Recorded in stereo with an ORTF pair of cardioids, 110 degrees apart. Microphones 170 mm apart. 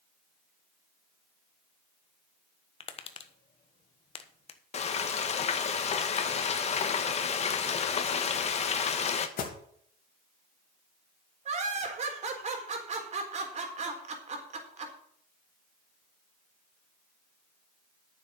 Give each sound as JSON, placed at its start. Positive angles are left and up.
{"t": 2.8, "sound": "tapping", "azimuth_deg": 35, "distance_m": 1.3}
{"t": 4.7, "sound": "frying", "azimuth_deg": 40, "distance_m": 1.3}
{"t": 9.4, "sound": "an alarm", "azimuth_deg": 60, "distance_m": 2.5}
{"t": 11.4, "sound": "laughter", "azimuth_deg": -45, "distance_m": 4.0}